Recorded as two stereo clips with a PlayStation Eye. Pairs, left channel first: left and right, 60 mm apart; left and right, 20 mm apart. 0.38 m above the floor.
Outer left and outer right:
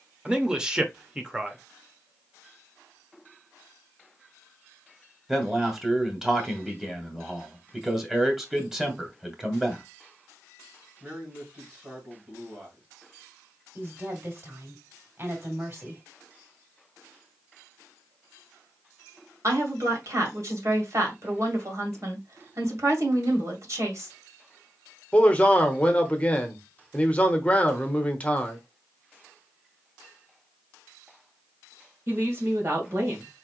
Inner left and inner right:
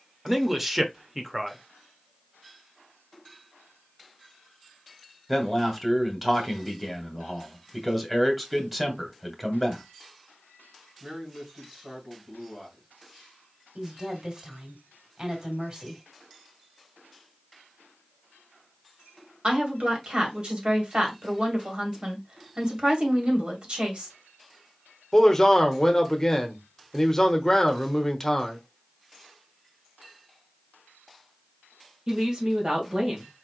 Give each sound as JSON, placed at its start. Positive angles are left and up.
{"t": 0.2, "sound": "a man speaking", "side_deg": -10, "distance_m": 0.8}
{"t": 5.3, "sound": "a man speaking", "side_deg": -5, "distance_m": 1.4}
{"t": 11.0, "sound": "a man speaking", "side_deg": -25, "distance_m": 3.5}
{"t": 13.8, "sound": "a woman speaking", "side_deg": -35, "distance_m": 1.7}
{"t": 19.4, "sound": "a woman speaking", "side_deg": -55, "distance_m": 2.0}
{"t": 25.1, "sound": "a man speaking", "side_deg": 20, "distance_m": 0.9}
{"t": 32.1, "sound": "a woman speaking", "side_deg": -40, "distance_m": 2.0}